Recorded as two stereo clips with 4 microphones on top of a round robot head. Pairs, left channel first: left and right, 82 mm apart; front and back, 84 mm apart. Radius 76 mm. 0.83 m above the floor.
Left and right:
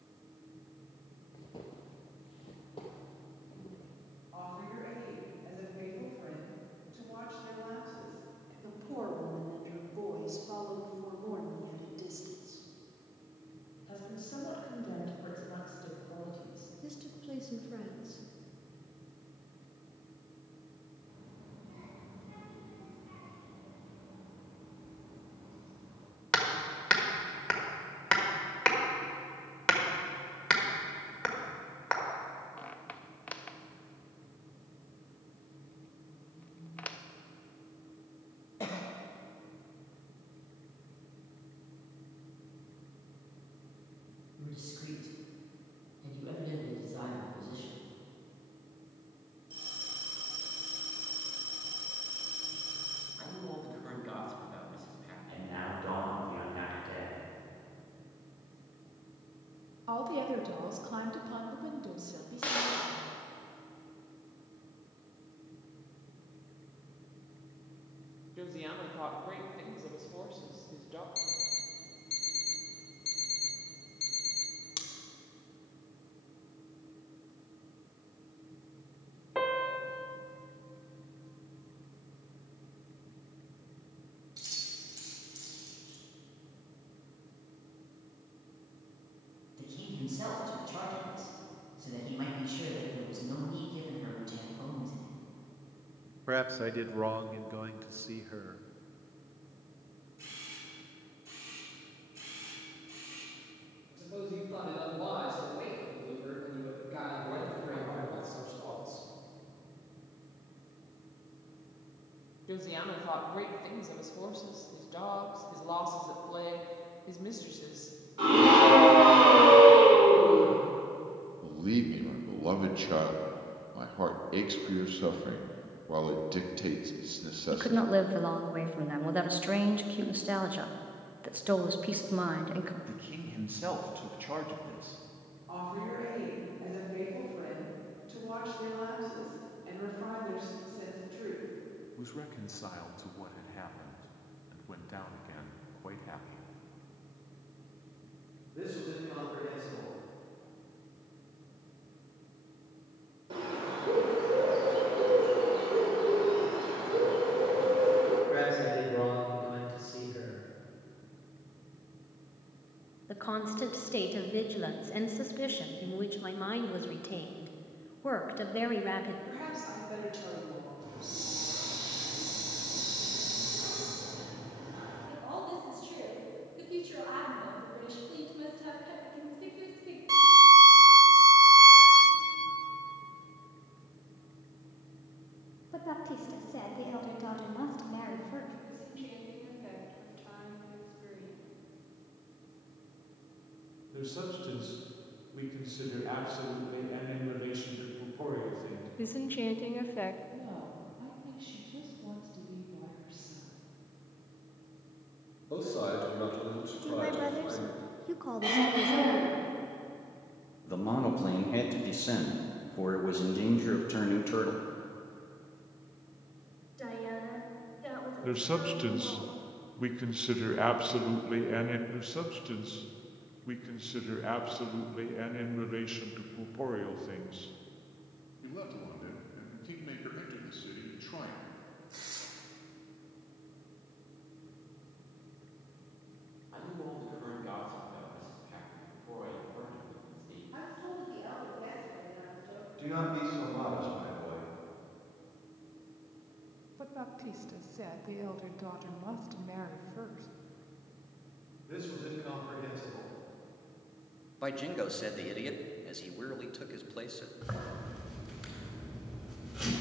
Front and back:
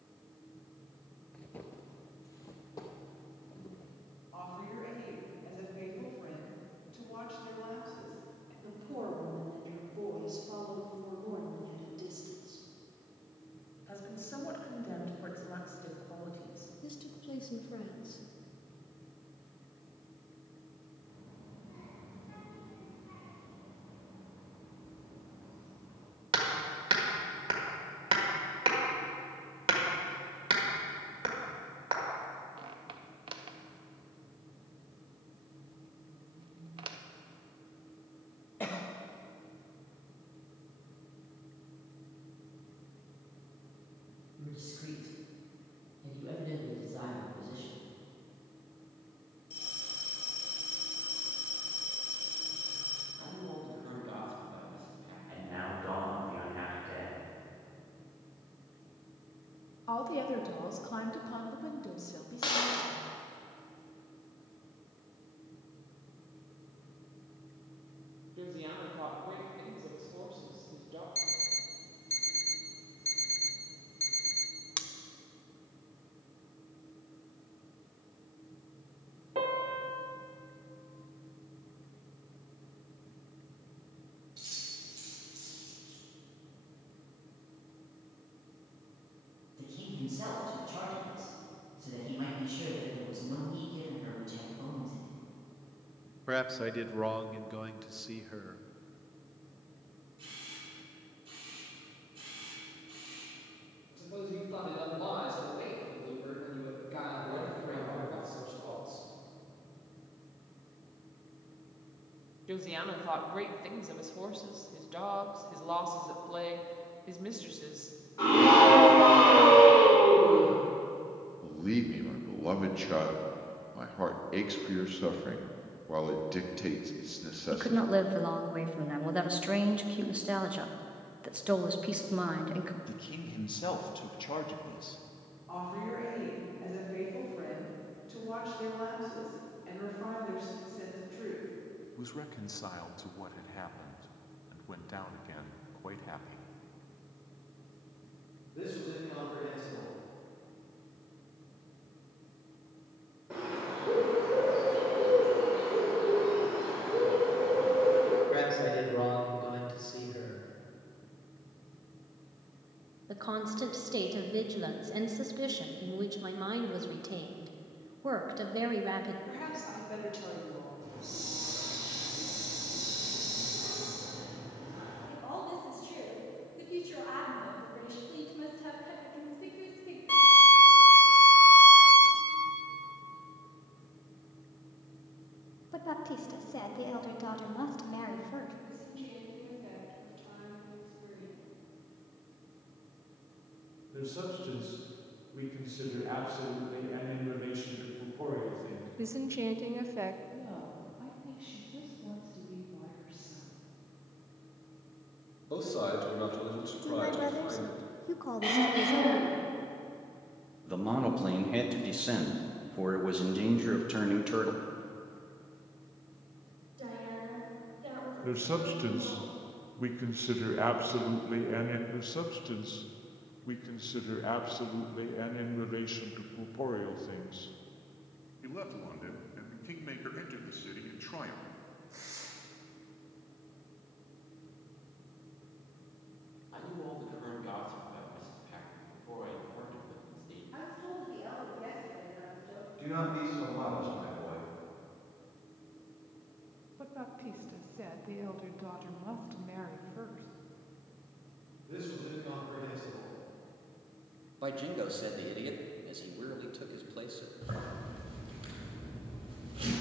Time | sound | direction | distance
1.3 | footsteps | 70° left | 0.8 m
4.3 | a woman speaking | 30° right | 4 m
8.6 | a woman speaking | 140° right | 2.5 m
13.9 | a woman speaking | 60° left | 2.5 m
16.8 | a woman speaking | 5° right | 1.1 m
21.1 | a child speaking | 65° right | 4 m
26.3 | hammering | 170° left | 1.5 m
32.6 | a squeak | 165° left | 0.7 m
38.6 | a cough | 55° left | 1.0 m
44.4 | a man speaking | 110° right | 4.5 m
49.5 | a bell | 35° right | 0.9 m
53.2 | a man speaking | 175° right | 4.5 m
55.3 | a man speaking | 110° right | 4 m
59.9 | a woman speaking | 50° right | 1.1 m
62.4 | a gunshot | 15° left | 1.4 m
68.4 | a woman speaking | 175° right | 1.1 m
71.2 | an alarm clock | 60° left | 0.5 m
74.8 | scissors | 75° left | 0.6 m
79.3 | a piano | 175° right | 1.0 m
84.4 | keys jangling | 130° right | 3.5 m
89.6 | a man speaking | 125° right | 4 m
96.3 | a man speaking | 100° right | 0.5 m
100.2 | a camera shutter | 140° right | 4.5 m
103.9 | a man speaking | 30° right | 3 m
107.2 | a man speaking | 140° right | 5 m
112.5 | a woman speaking | 100° left | 1.1 m
118.2 | a scream | 60° right | 3.5 m
121.4 | a man speaking | 95° right | 0.8 m
127.5 | a woman speaking | 130° right | 0.9 m
132.9 | a man speaking | 20° right | 0.9 m
135.5 | a woman speaking | 90° right | 3 m
141.9 | a man speaking | 40° left | 0.8 m
148.5 | a man speaking | 25° right | 2.5 m
153.3 | a bird | 100° right | 2.5 m
158.3 | a man speaking | 25° left | 2.5 m
163.1 | a woman speaking | 150° left | 1.1 m
169.2 | a woman speaking | 45° right | 3 m
170.8 | a hiss | 120° right | 2 m
175.1 | a woman speaking | 60° right | 2.5 m
180.1 | a violin | 60° right | 0.5 m
185.7 | a woman speaking | 40° left | 1.3 m
188.6 | a woman speaking | 160° right | 4 m
193.9 | a man speaking | 125° right | 2.5 m
199.0 | a woman speaking | 145° left | 0.7 m
200.3 | a woman speaking | 105° right | 1.4 m
205.5 | a man speaking | 35° left | 1.9 m
206.8 | a woman speaking | 10° right | 0.5 m
208.4 | throat clearing | 40° right | 4.5 m
210.7 | a man speaking | 105° left | 0.9 m
216.8 | a woman speaking | 175° left | 3 m
218.2 | a man speaking | 160° right | 0.9 m
221.9 | a man speaking | 5° right | 0.8 m
228.4 | a man speaking | 60° left | 1.3 m
231.9 | tearing paper | 115° right | 1.1 m
236.5 | a man speaking | 25° right | 3 m
240.5 | a woman speaking | 105° right | 1.9 m
242.8 | a man speaking | 110° right | 3.5 m
246.8 | a woman speaking | 120° right | 1.0 m
251.7 | a man speaking | 165° right | 3.5 m
254.4 | a man speaking | 170° left | 1.2 m
257.4 | a zipper | 170° right | 4.5 m